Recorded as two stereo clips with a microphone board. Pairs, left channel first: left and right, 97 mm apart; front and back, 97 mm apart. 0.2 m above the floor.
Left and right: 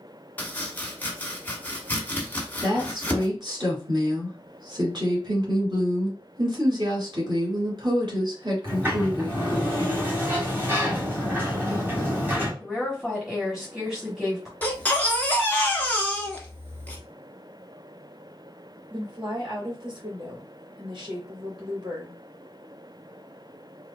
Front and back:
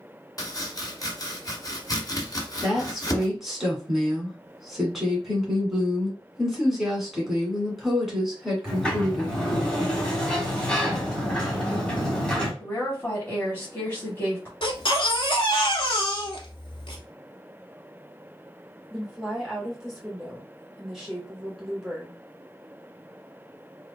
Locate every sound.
0.4 s chopping: 25° left, 1.2 m
2.6 s a woman speaking: 95° right, 1.9 m
8.7 s a sliding door: 65° right, 1.4 m
12.6 s a woman speaking: 15° right, 1.5 m
14.6 s a baby crying: 20° left, 1.0 m
18.9 s a woman speaking: 95° right, 3 m